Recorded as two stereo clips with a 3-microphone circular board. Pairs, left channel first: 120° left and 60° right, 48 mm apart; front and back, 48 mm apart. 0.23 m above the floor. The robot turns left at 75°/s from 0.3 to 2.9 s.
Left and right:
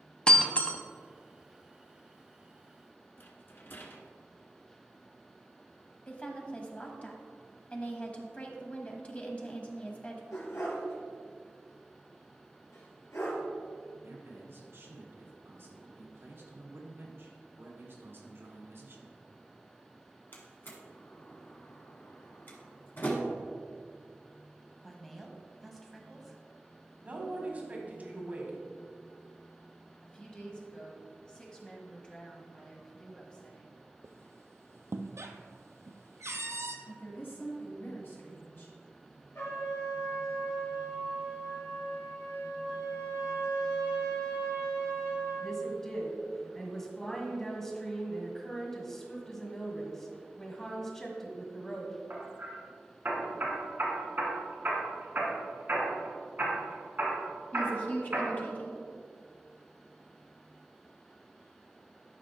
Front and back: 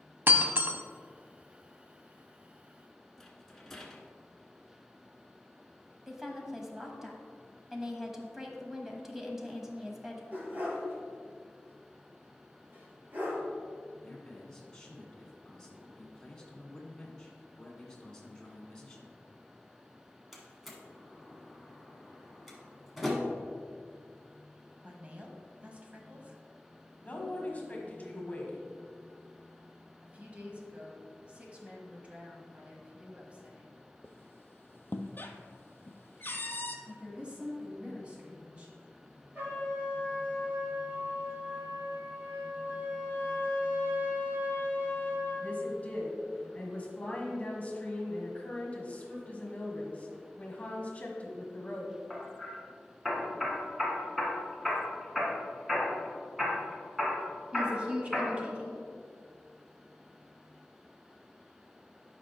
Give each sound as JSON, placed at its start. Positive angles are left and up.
{"t": 0.3, "sound": "breaking glass", "azimuth_deg": 180, "distance_m": 0.6}
{"t": 3.2, "sound": "a rattle", "azimuth_deg": 80, "distance_m": 0.9}
{"t": 6.1, "sound": "a woman speaking", "azimuth_deg": 105, "distance_m": 1.0}
{"t": 10.3, "sound": "a dog barking", "azimuth_deg": 130, "distance_m": 2.0}
{"t": 14.0, "sound": "a man speaking", "azimuth_deg": -70, "distance_m": 1.8}
{"t": 20.3, "sound": "a door slam", "azimuth_deg": 90, "distance_m": 1.6}
{"t": 24.8, "sound": "a woman speaking", "azimuth_deg": -155, "distance_m": 1.1}
{"t": 27.0, "sound": "a man speaking", "azimuth_deg": -30, "distance_m": 1.1}
{"t": 30.0, "sound": "a woman speaking", "azimuth_deg": 170, "distance_m": 1.5}
{"t": 34.0, "sound": "a squeak", "azimuth_deg": -45, "distance_m": 0.6}
{"t": 36.9, "sound": "a woman speaking", "azimuth_deg": 120, "distance_m": 2.5}
{"t": 39.4, "sound": "a trumpet", "azimuth_deg": 135, "distance_m": 3.0}
{"t": 45.4, "sound": "a woman speaking", "azimuth_deg": 45, "distance_m": 1.4}
{"t": 52.1, "sound": "hammering", "azimuth_deg": -100, "distance_m": 2.0}
{"t": 57.5, "sound": "a woman speaking", "azimuth_deg": 130, "distance_m": 1.3}